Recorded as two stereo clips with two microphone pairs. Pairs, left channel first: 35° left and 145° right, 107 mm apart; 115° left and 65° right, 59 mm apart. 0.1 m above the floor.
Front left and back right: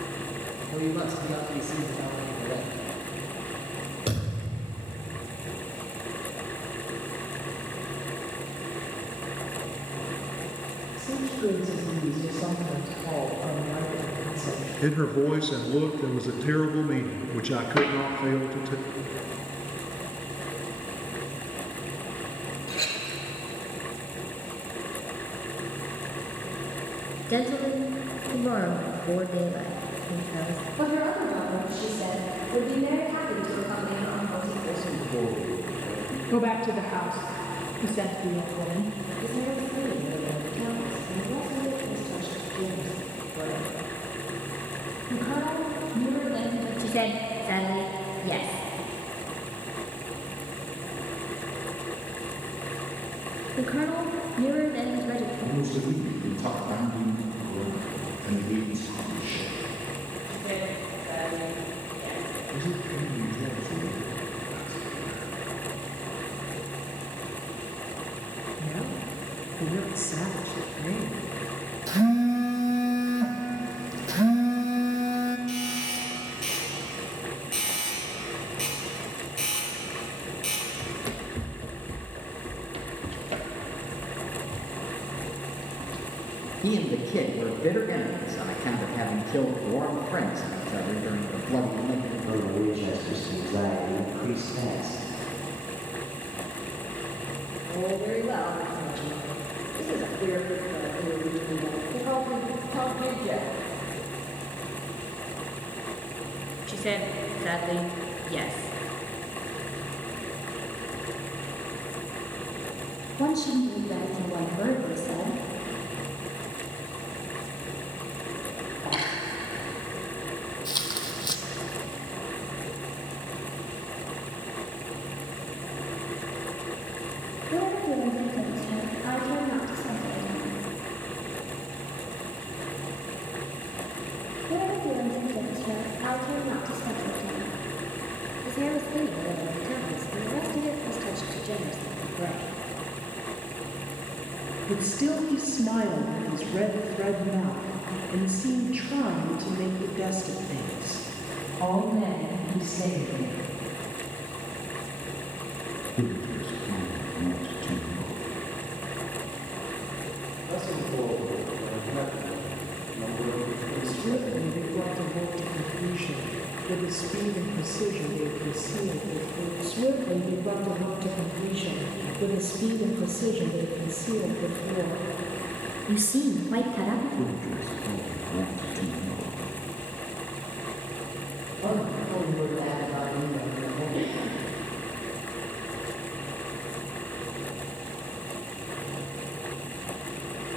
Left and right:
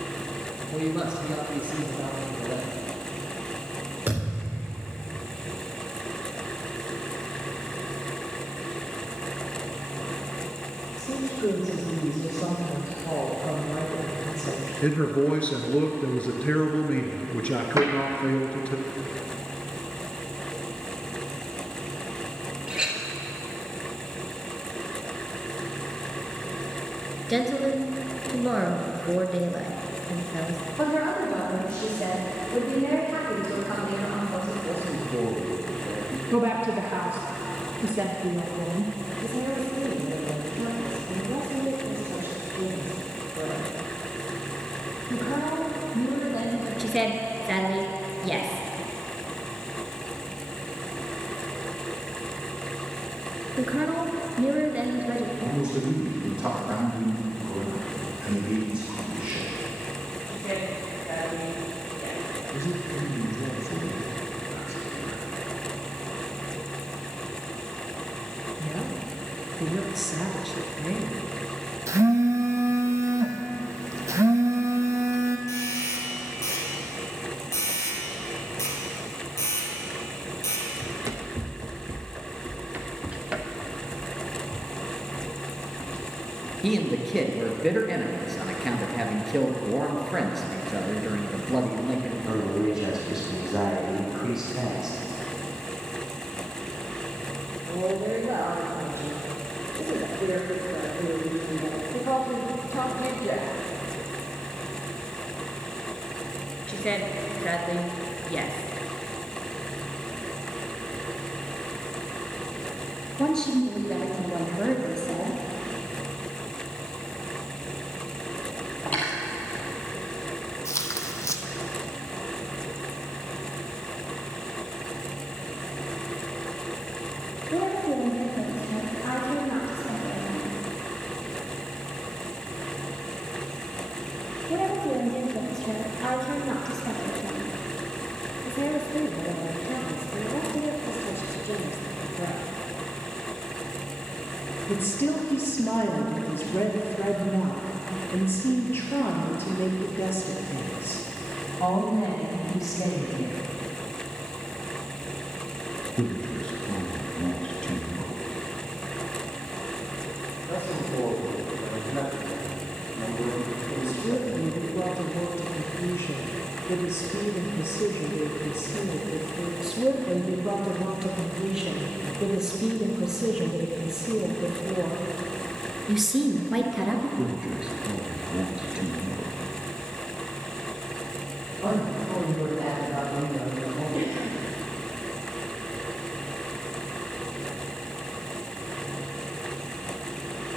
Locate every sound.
0.7 s a man speaking: 140° right, 1.8 m; by 2.7 s 70° right, 2.5 m
4.1 s a thud: 120° right, 4.5 m
11.0 s a woman speaking: 145° left, 3.5 m
14.8 s a man speaking: 105° left, 1.1 m
17.8 s a cupboard door: 45° right, 2 m
22.7 s a clink: straight ahead, 1.5 m
27.3 s a woman speaking: 20° left, 1.1 m
30.8 s a woman speaking: 170° right, 5 m
34.6 s a man speaking: 45° right, 2.5 m
36.3 s a woman speaking: 35° right, 1.6 m
39.2 s a woman speaking: 105° right, 3.5 m
45.1 s a woman speaking: 120° left, 4 m
46.8 s a woman speaking: 25° left, 1.6 m
53.6 s a woman speaking: 80° right, 1.3 m
55.4 s a man speaking: 135° right, 5 m
60.2 s a woman speaking: 170° left, 5 m
62.5 s a man speaking: 115° left, 2 m
68.6 s a woman speaking: 15° left, 1.2 m
71.9 s a phone buzzing: 90° right, 1.0 m
75.5 s a doorbell: 120° left, 3.5 m
80.8 s running footsteps: 80° right, 2 m; by 86.5 s 170° left, 2.5 m
86.6 s a man speaking: 25° left, 1.5 m
92.3 s a man speaking: 145° right, 3.5 m
97.6 s a woman speaking: 45° right, 3 m
101.9 s a woman speaking: 150° left, 3 m
106.7 s a woman speaking: 135° left, 1.1 m
113.2 s a woman speaking: 45° left, 1.7 m
118.9 s cutlery clinking: straight behind, 1.7 m
120.7 s tearing paper: 85° left, 0.8 m
127.5 s a woman speaking: 85° left, 2 m
134.5 s a woman speaking: 160° right, 2 m
138.4 s a woman speaking: 135° left, 1.9 m
144.7 s a woman speaking: 145° left, 1.9 m
151.6 s a woman speaking: 115° left, 4 m
156.0 s a man speaking: 45° left, 2 m
160.5 s a man speaking: 170° left, 5 m
163.8 s a woman speaking: 140° left, 2 m
169.6 s a woman speaking: 140° right, 2.5 m
175.9 s a woman speaking: 135° right, 1.2 m
177.2 s a man speaking: 5° right, 1.4 m
181.6 s a man speaking: 150° right, 5.5 m
183.9 s a cough: 135° right, 3.5 m